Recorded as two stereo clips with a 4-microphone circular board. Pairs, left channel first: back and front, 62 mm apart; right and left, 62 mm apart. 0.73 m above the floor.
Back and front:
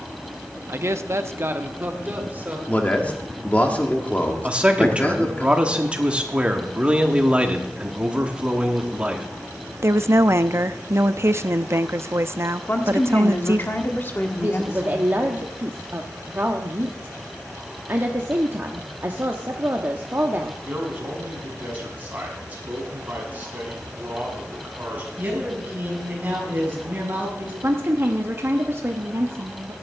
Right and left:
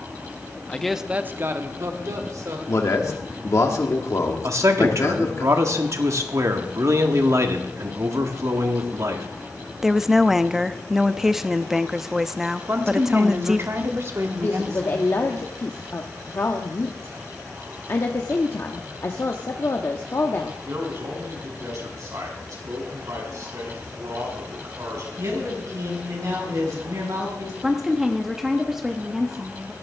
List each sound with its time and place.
0.7 s a man speaking: 30° right, 0.7 m; by 2.6 s 60° left, 2 m
2.7 s a man speaking: 120° right, 1.8 m
4.4 s a man speaking: 70° left, 1.4 m
9.8 s a woman speaking: 5° left, 0.6 m
12.7 s a woman speaking: 130° left, 1.5 m
14.4 s a woman speaking: 50° right, 0.9 m
20.6 s a man speaking: 60° left, 6 m
25.2 s a man speaking: 60° left, 6 m
27.6 s a woman speaking: 10° left, 1.1 m